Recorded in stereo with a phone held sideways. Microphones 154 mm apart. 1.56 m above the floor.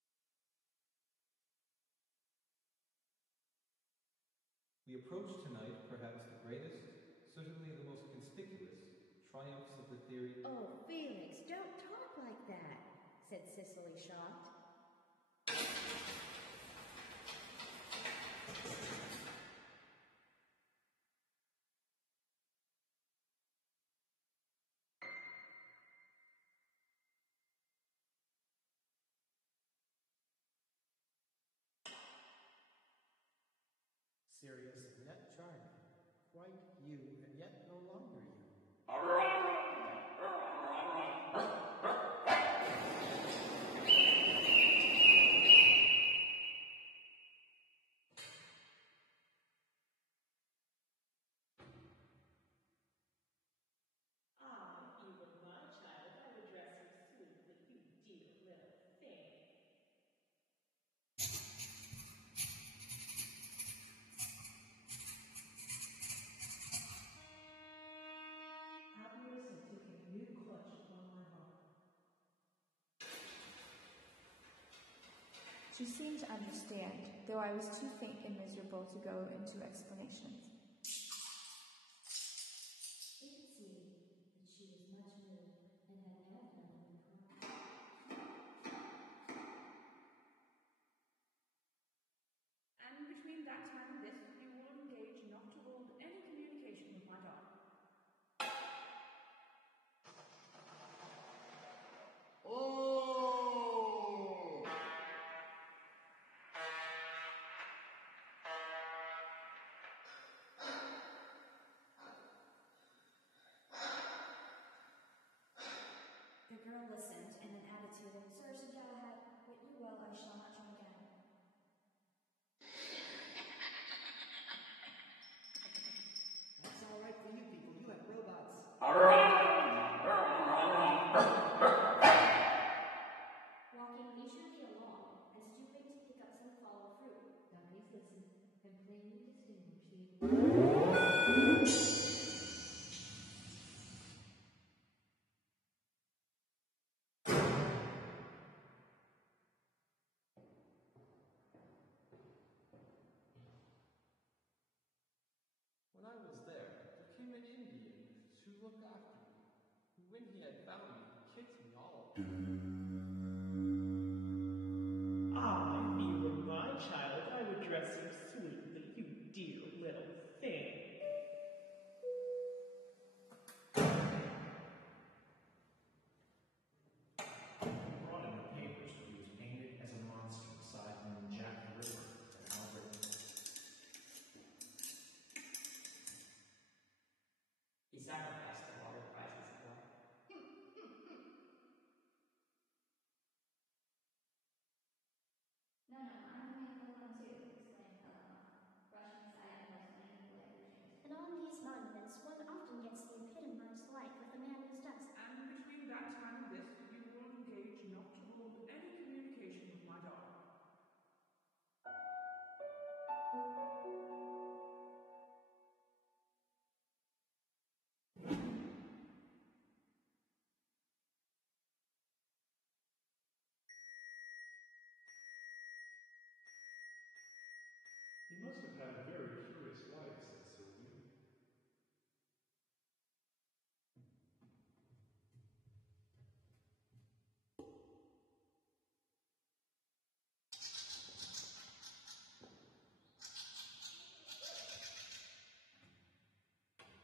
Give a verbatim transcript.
We approach tonight perhaps the greatest, certainly the most conspicuous, triumphs of the theory. Oh, Felix, don't talk like that, said Cicely, shocked. Serious and yet charming, quite you and yet no longer you. Ah, you were my child, I would dress you sweetly, you dear little thing. Happiness had taken a new clutch upon my heart. She seemed to understand, though I was too faint and miserable to go into explanations. It seemed that she was much moved and had evidently cried. And between that time and this, you will engage not to hold any communication with my daughter. Oh! The girl listened in an attitude of, Sir, Sir Galahad, wit you well, I shall not try again. That's all right for you people. You have robots. Walking leisurely along and stooping to pick up some fallen fruit. Now please listen and plainly distinguish the When I was there, there came an Indian to look after me, who, when he had found me, kicked me all over. Ah, if you were my child, I would dress you sweetly, you dear little thing. I brought in the papers where he was painted as a monster beside him in Jack the Ripper and Albert. He sacrificed the water prizes as well. No, no, I'm going to go on too, exclaimed Eleanor, brushing aside the most meaningful allusions. And on these monuments, one often gets the epitomized life of the man who's dust. And between that time and this, you will engage not to hold any communication with my daughter. He must have had a very curious life, said Sylvia.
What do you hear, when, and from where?
4.9 s a man speaking: 15° right (ahead or behind), 1.6 m
10.4 s a woman speaking: 75° left (ahead or behind), 0.5 m
15.5 s a crack: 35° left (ahead or behind), 1.0 m
18.5 s an explosion: 35° left (ahead or behind), 1.2 m
25.0 s a piano: 5° left (ahead or behind), 1.6 m
31.9 s a clap: 35° left (ahead or behind), 1.9 m
34.3 s a man speaking: 10° left (ahead or behind), 0.9 m
38.9 s a dog barking: 5° left (ahead or behind), 1.1 m
42.6 s a bird: 75° left (ahead or behind), 2.0 m
48.1 s dripping: 40° left (ahead or behind), 2.5 m
51.6 s a drawer: 15° right (ahead or behind), 1.5 m
54.4 s a woman speaking: 85° left, 3 m
61.2 s writing: 40° right (ahead or behind), 0.5 m
67.2 s a violin: 30° left (ahead or behind), 0.5 m
68.9 s a woman speaking: 45° left (ahead or behind), 2 m
73.0 s a crack: 40° left (ahead or behind), 2 m
75.7 s a woman speaking: 20° right (ahead or behind), 0.5 m
80.8 s chewing: 15° left (ahead or behind), 1.1 m
83.2 s a woman speaking: 85° left, 2.5 m
87.3 s chopping: 70° left (ahead or behind), 1.5 m
92.8 s a woman speaking: 60° right (ahead or behind), 0.8 m
98.4 s tapping: 5° right (ahead or behind), 1.4 m
100.0 s sawing: 10° right (ahead or behind), 0.7 m
102.4 s a shout: 10° left (ahead or behind), 0.8 m
104.6 s a buzzer: 5° right (ahead or behind), 0.7 m
110.0 s breathing: 25° left (ahead or behind), 1.0 m
116.5 s a woman speaking: 55° left (ahead or behind), 1.0 m
118.3 s a woman speaking: 55° left (ahead or behind), 1.4 m
122.6 s laughter: 10° right (ahead or behind), 0.8 m
125.2 s a bell: 60° left (ahead or behind), 0.9 m
126.6 s a man speaking: 70° left (ahead or behind), 1.1 m
128.8 s a dog barking: 15° left (ahead or behind), 1.0 m
133.7 s a woman speaking: 90° left, 2 m
137.5 s a woman speaking: 60° left (ahead or behind), 1.1 m
140.2 s an alarm: 15° left (ahead or behind), 1.6 m
141.7 s a chime: centre (ahead or behind), 1.2 m
147.2 s a door slam: 55° left (ahead or behind), 1.5 m
150.4 s footsteps: 5° right (ahead or behind), 2 m; by 153.8 s 45° left (ahead or behind), 2 m
155.9 s a man speaking: 25° left (ahead or behind), 0.9 m
162.2 s singing: 25° right (ahead or behind), 1.2 m
165.3 s a woman speaking: 55° left (ahead or behind), 1.0 m
171.0 s a chime: 25° left (ahead or behind), 0.7 m
173.7 s a door slam: 40° left (ahead or behind), 0.9 m
177.9 s a man speaking: 20° left (ahead or behind), 1.5 m
181.8 s tapping: 50° left (ahead or behind), 0.6 m
187.9 s a man speaking: 85° left, 3 m
190.3 s laughter: 60° left (ahead or behind), 1.4 m
195.9 s a woman speaking: 20° left (ahead or behind), 2.5 m
201.0 s a woman speaking: 5° left (ahead or behind), 1.7 m
205.2 s a woman speaking: 80° left, 1.4 m
211.8 s a piano: 35° right (ahead or behind), 0.9 m
218.2 s a whoosh: 50° right (ahead or behind), 0.7 m
223.7 s a ringtone: 30° left (ahead or behind), 1.0 m
228.3 s a man speaking: 65° left (ahead or behind), 2 m
234.0 s a cupboard door: 20° right (ahead or behind), 1.2 m
237.6 s dishes clattering: 10° right (ahead or behind), 0.7 m
240.5 s a bird: 20° right (ahead or behind), 1.0 m
245.7 s a cupboard door: 10° left (ahead or behind), 1.2 m